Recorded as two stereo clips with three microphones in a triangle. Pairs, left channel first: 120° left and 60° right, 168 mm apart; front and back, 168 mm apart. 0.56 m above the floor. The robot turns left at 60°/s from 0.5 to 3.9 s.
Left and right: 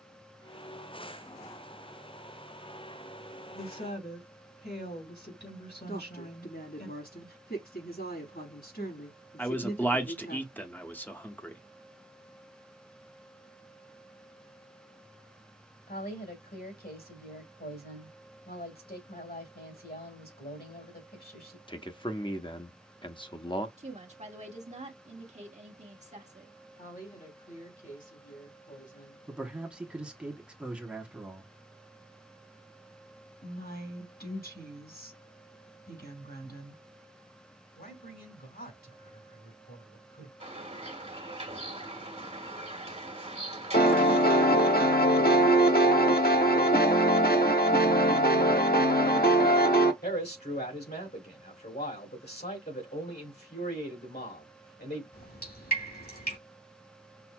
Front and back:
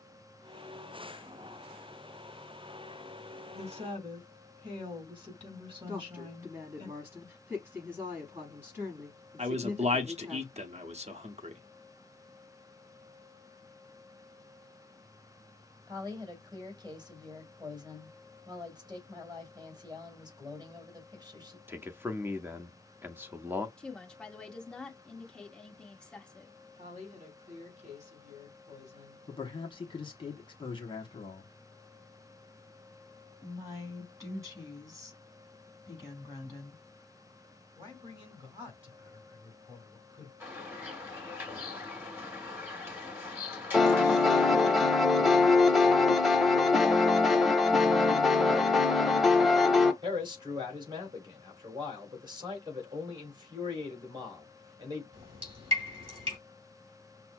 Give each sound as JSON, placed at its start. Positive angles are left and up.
{"t": 3.5, "sound": "a woman speaking", "azimuth_deg": 145, "distance_m": 3.0}
{"t": 5.9, "sound": "a woman speaking", "azimuth_deg": 105, "distance_m": 4.0}
{"t": 9.4, "sound": "a man speaking", "azimuth_deg": -165, "distance_m": 0.8}
{"t": 15.9, "sound": "a woman speaking", "azimuth_deg": 115, "distance_m": 3.5}
{"t": 21.7, "sound": "a man speaking", "azimuth_deg": 120, "distance_m": 0.7}
{"t": 23.8, "sound": "a woman speaking", "azimuth_deg": -85, "distance_m": 1.2}
{"t": 26.8, "sound": "a woman speaking", "azimuth_deg": 145, "distance_m": 1.8}
{"t": 29.3, "sound": "a man speaking", "azimuth_deg": 20, "distance_m": 1.3}
{"t": 33.4, "sound": "a woman speaking", "azimuth_deg": 110, "distance_m": 4.5}
{"t": 37.8, "sound": "a man speaking", "azimuth_deg": 125, "distance_m": 3.5}
{"t": 40.4, "sound": "a bird", "azimuth_deg": -105, "distance_m": 1.7}
{"t": 43.7, "sound": "a piano", "azimuth_deg": 90, "distance_m": 0.7}
{"t": 50.0, "sound": "a man speaking", "azimuth_deg": 120, "distance_m": 2.0}
{"t": 55.1, "sound": "dripping", "azimuth_deg": 125, "distance_m": 2.5}